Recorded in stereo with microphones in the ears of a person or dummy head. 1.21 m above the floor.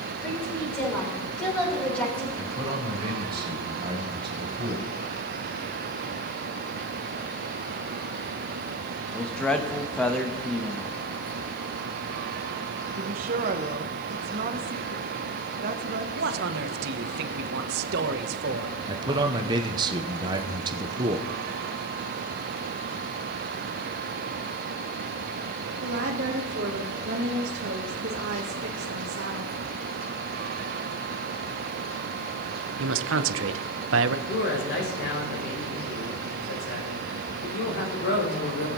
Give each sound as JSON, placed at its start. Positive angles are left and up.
{"t": 0.2, "sound": "a woman speaking", "side_deg": 0, "distance_m": 4.0}
{"t": 2.4, "sound": "a man speaking", "side_deg": -35, "distance_m": 4.0}
{"t": 9.1, "sound": "a man speaking", "side_deg": 0, "distance_m": 1.0}
{"t": 12.9, "sound": "a woman speaking", "side_deg": -55, "distance_m": 0.8}
{"t": 16.1, "sound": "a man speaking", "side_deg": -65, "distance_m": 0.9}
{"t": 18.9, "sound": "a man speaking", "side_deg": -30, "distance_m": 0.8}
{"t": 25.8, "sound": "a woman speaking", "side_deg": -65, "distance_m": 1.1}
{"t": 32.8, "sound": "a man speaking", "side_deg": -75, "distance_m": 0.6}
{"t": 34.3, "sound": "a man speaking", "side_deg": 70, "distance_m": 4.5}